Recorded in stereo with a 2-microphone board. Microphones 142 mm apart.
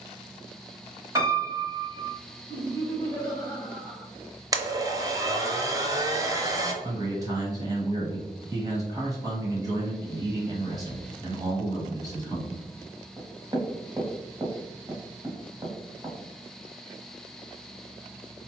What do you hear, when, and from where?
1.1 s a piano: 25° right (ahead or behind), 1.1 m
2.5 s laughter: 20° left (ahead or behind), 1.4 m
4.5 s a blender: 25° right (ahead or behind), 0.6 m
6.8 s a man speaking: 25° right (ahead or behind), 1.3 m
13.2 s knocking: 25° right (ahead or behind), 1.0 m